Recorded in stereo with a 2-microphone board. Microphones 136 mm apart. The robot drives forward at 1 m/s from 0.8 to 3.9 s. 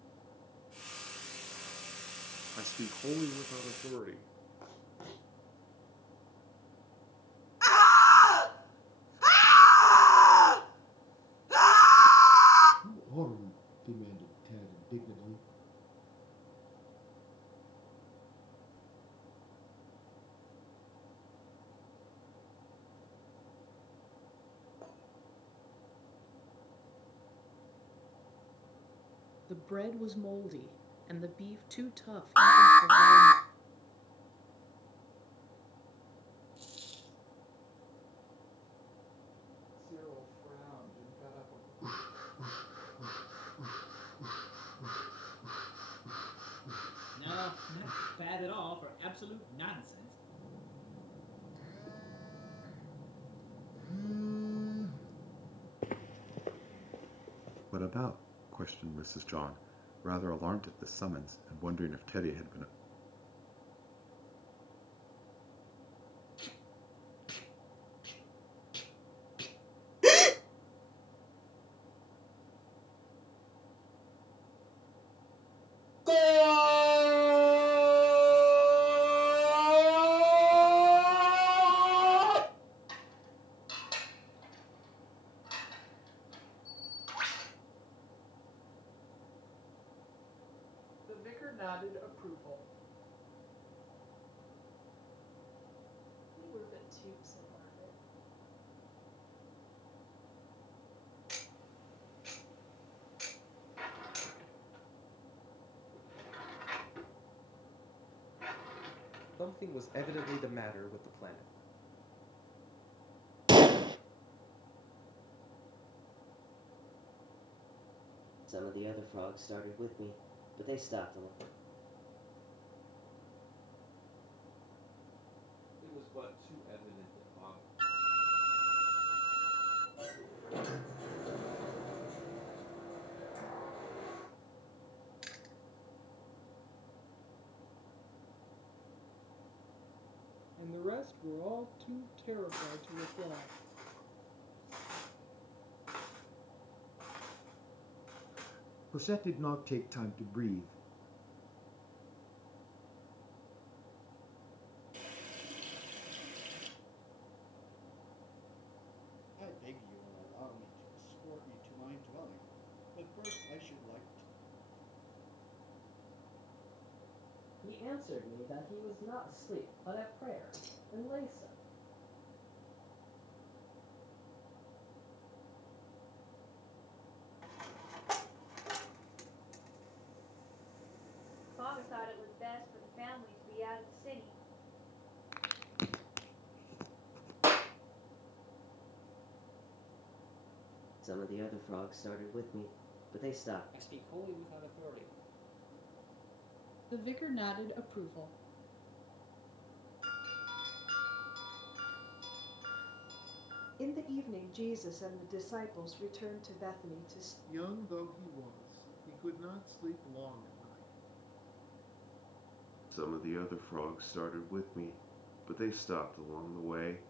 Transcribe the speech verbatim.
I speak wholly without authority. Who are you? Demanded Tad indignantly. The bread was moldy, and the beef too tough even for well. Cyril frowned and got up. No, not bad at all for absolute nonsense. What about? Questioned Missus John, rather alarmed at this summons and wondering if Teddy had been... The vicar nodded approval. We were but two, said Margaret. Something was evidently the matter with the planet. Some of the other frogs started with me, but they stopped a little. It was but too evident that Bob... And the rest were all too terrified to reply. Cosette did not take time to breathe. I beg you will allow me to escort you to my dwelling, but first I should like to... He answered me that he was not asleep, but at prayer, and lay so. Father thought it was best for the family to be out of the city. Some of the other frogs started with me, but they stopped. I speak wholly without authority. The vicar nodded approval. In the evening, Jesus and the disciples returned to Bethany to... Young though he was, he could not sleep long at night. Some of the other frogs started with me, but they stopped along the way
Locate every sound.
2.6 s a man speaking: 20° right (ahead or behind), 1.2 m; by 4.3 s 15° right (ahead or behind), 1.7 m
4.6 s writing: 15° left (ahead or behind), 4.5 m
7.6 s a scream: 25° left (ahead or behind), 1.2 m
12.8 s a man speaking: 35° left (ahead or behind), 2 m
18.7 s a whoosh: 20° right (ahead or behind), 4 m
24.8 s a clink: 20° right (ahead or behind), 5 m
29.5 s a woman speaking: centre (ahead or behind), 2.0 m
32.4 s an alarm: 10° left (ahead or behind), 1.4 m
36.6 s a dropped coin: 45° right (ahead or behind), 2.5 m
39.8 s a woman speaking: centre (ahead or behind), 3.5 m
41.8 s breathing: 10° left (ahead or behind), 6 m
47.1 s a man speaking: 40° left (ahead or behind), 2.5 m
50.3 s a phone buzzing: 25° left (ahead or behind), 2.5 m
55.8 s footsteps: 75° left (ahead or behind), 0.7 m; by 57.6 s 55° left (ahead or behind), 3.5 m
57.7 s a man speaking: 15° right (ahead or behind), 1.1 m
61.7 s a whoosh: 75° left (ahead or behind), 1.4 m
66.4 s tape being pulled: 35° left (ahead or behind), 1.7 m
70.0 s a gasp: centre (ahead or behind), 0.5 m
76.1 s a shout: centre (ahead or behind), 4.5 m
82.9 s dishes clattering: 35° left (ahead or behind), 4 m
86.7 s a bird: 10° right (ahead or behind), 6 m
91.1 s a woman speaking: 10° left (ahead or behind), 8 m
96.3 s a woman speaking: 20° left (ahead or behind), 8 m
101.3 s ticking: centre (ahead or behind), 7.5 m
103.8 s a drawer: centre (ahead or behind), 7 m
109.4 s a man speaking: 25° left (ahead or behind), 2.5 m
113.5 s a gunshot: 35° right (ahead or behind), 0.7 m
118.5 s a man speaking: 35° right (ahead or behind), 3 m
121.4 s a microwave: 55° left (ahead or behind), 2 m
125.8 s a man speaking: 15° right (ahead or behind), 4 m
127.8 s a flute: 40° right (ahead or behind), 0.9 m
130.0 s a sliding door: 40° left (ahead or behind), 4.5 m
135.2 s chewing: 5° right (ahead or behind), 2.5 m
140.6 s a woman speaking: 50° right (ahead or behind), 1.9 m
142.5 s cutlery clinking: 10° left (ahead or behind), 6 m
148.9 s a man speaking: 15° left (ahead or behind), 1.3 m
154.9 s a running tap: 70° right (ahead or behind), 2.5 m
159.4 s a man speaking: 60° left (ahead or behind), 3 m
163.2 s a clink: 60° left (ahead or behind), 3 m
167.6 s a man speaking: 20° left (ahead or behind), 4.5 m
170.5 s keys jangling: 30° left (ahead or behind), 5.5 m
177.4 s a dropped coin: centre (ahead or behind), 7.5 m
181.6 s a woman speaking: 10° right (ahead or behind), 6.5 m
185.3 s a crack: 20° left (ahead or behind), 0.8 m
187.4 s a clap: 20° right (ahead or behind), 3.5 m
191.0 s a man speaking: 25° left (ahead or behind), 1.9 m
193.7 s a man speaking: 45° right (ahead or behind), 3 m
196.9 s a woman speaking: 45° left (ahead or behind), 1.8 m
200.0 s a doorbell: 40° right (ahead or behind), 3 m
203.8 s a woman speaking: centre (ahead or behind), 5 m
207.5 s a man speaking: 10° right (ahead or behind), 1.9 m
212.9 s a man speaking: 15° left (ahead or behind), 1.8 m